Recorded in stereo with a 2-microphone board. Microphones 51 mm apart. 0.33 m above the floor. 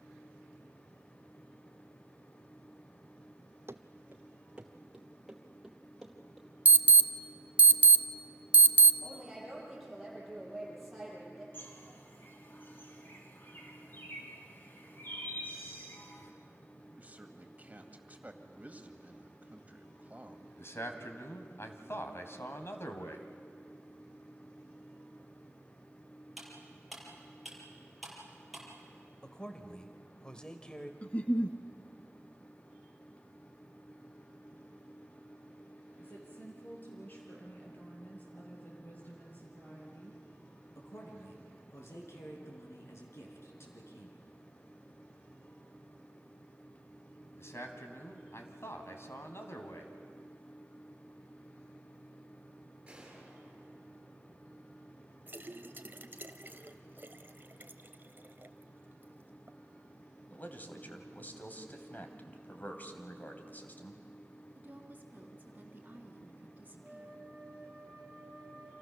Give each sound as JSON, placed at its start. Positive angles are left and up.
{"t": 3.7, "sound": "running footsteps", "side_deg": -55, "distance_m": 0.9}
{"t": 6.7, "sound": "an alarm", "side_deg": -30, "distance_m": 0.8}
{"t": 9.0, "sound": "a woman speaking", "side_deg": 0, "distance_m": 10.0}
{"t": 11.5, "sound": "a bird", "side_deg": 40, "distance_m": 3.0}
{"t": 16.9, "sound": "a man speaking", "side_deg": -30, "distance_m": 2.0}
{"t": 20.6, "sound": "a man speaking", "side_deg": 55, "distance_m": 2.5}
{"t": 26.4, "sound": "cutlery clinking", "side_deg": -5, "distance_m": 5.5}
{"t": 29.2, "sound": "a man speaking", "side_deg": 15, "distance_m": 1.6}
{"t": 31.0, "sound": "a giggle", "side_deg": 30, "distance_m": 1.0}
{"t": 36.0, "sound": "a woman speaking", "side_deg": 35, "distance_m": 8.5}
{"t": 40.8, "sound": "a man speaking", "side_deg": 60, "distance_m": 5.5}
{"t": 47.4, "sound": "a man speaking", "side_deg": 60, "distance_m": 3.0}
{"t": 52.9, "sound": "a gunshot", "side_deg": -20, "distance_m": 7.0}
{"t": 55.3, "sound": "a splash", "side_deg": -45, "distance_m": 1.0}
{"t": 60.3, "sound": "a man speaking", "side_deg": 35, "distance_m": 2.5}
{"t": 64.5, "sound": "a woman speaking", "side_deg": -35, "distance_m": 3.0}
{"t": 66.8, "sound": "a flute", "side_deg": 0, "distance_m": 5.0}